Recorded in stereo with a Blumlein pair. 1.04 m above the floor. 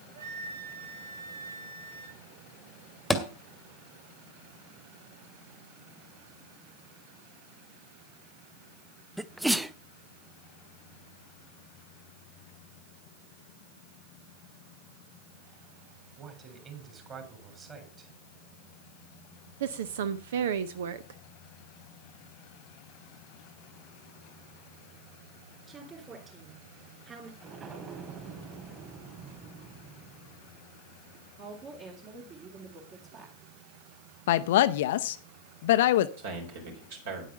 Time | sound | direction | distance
0.1 | a flute | 60° right | 2 m
3.1 | a thud | 5° left | 1.4 m
9.2 | a sneeze | 5° right | 0.5 m
16.2 | a man speaking | 30° right | 3.5 m
19.6 | a woman speaking | 55° right | 0.6 m
25.7 | a woman speaking | 25° right | 3.5 m
27.4 | an explosion | 30° right | 4 m
31.4 | a woman speaking | 35° right | 2.5 m
34.3 | a woman speaking | 55° left | 0.5 m
36.2 | a man speaking | 60° right | 4 m